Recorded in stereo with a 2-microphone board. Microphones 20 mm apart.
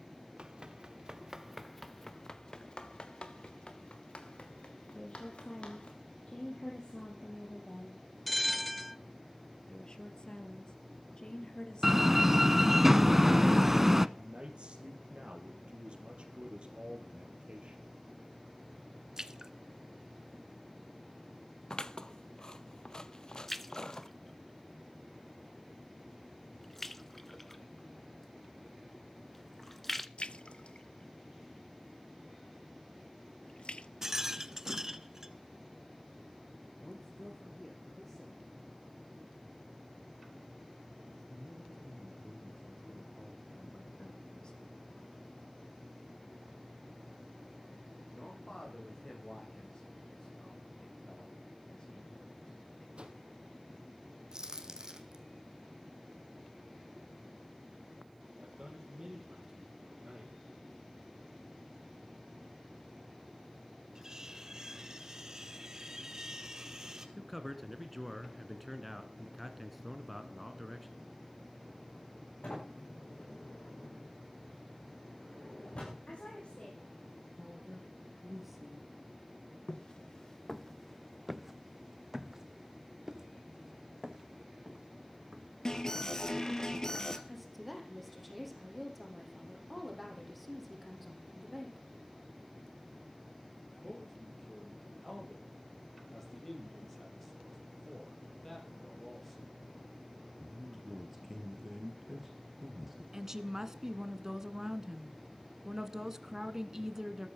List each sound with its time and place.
0.4 s running footsteps: 60° right (ahead or behind), 1.6 m; by 5.9 s 75° left (ahead or behind), 4.5 m
4.9 s a woman speaking: 60° left (ahead or behind), 4.5 m
8.3 s a bell: centre (ahead or behind), 0.9 m
9.7 s a woman speaking: 45° left (ahead or behind), 2.5 m
11.8 s a door slam: 15° right (ahead or behind), 0.7 m
14.2 s a man speaking: 65° right (ahead or behind), 3 m
19.2 s a splash: 30° right (ahead or behind), 1.0 m
21.7 s scissors: 40° left (ahead or behind), 0.6 m
23.5 s a splash: 10° left (ahead or behind), 0.8 m
30.2 s a splash: 70° left (ahead or behind), 0.6 m
34.0 s a rattle: 25° right (ahead or behind), 1.0 m
36.8 s a man speaking: 15° left (ahead or behind), 3 m
41.3 s a man speaking: 45° left (ahead or behind), 6 m
48.1 s a man speaking: 45° left (ahead or behind), 7 m
53.0 s a whoosh: 65° right (ahead or behind), 2.5 m
54.3 s a crack: 40° right (ahead or behind), 2.5 m
58.4 s a man speaking: 30° right (ahead or behind), 4.5 m
64.0 s cutlery clinking: 30° right (ahead or behind), 2 m
67.2 s a man speaking: centre (ahead or behind), 1.2 m
72.4 s a sliding door: 75° left (ahead or behind), 9.5 m
76.1 s a woman speaking: 80° left, 6.5 m
77.4 s a woman speaking: 10° right (ahead or behind), 3.5 m
79.7 s footsteps: 50° left (ahead or behind), 0.9 m; by 85.5 s 45° right (ahead or behind), 3 m
85.7 s an alarm: 35° left (ahead or behind), 2.5 m
87.3 s a woman speaking: centre (ahead or behind), 5.5 m
93.7 s a man speaking: 20° left (ahead or behind), 4 m
100.4 s a man speaking: 15° right (ahead or behind), 3 m
103.1 s a woman speaking: 25° right (ahead or behind), 1.2 m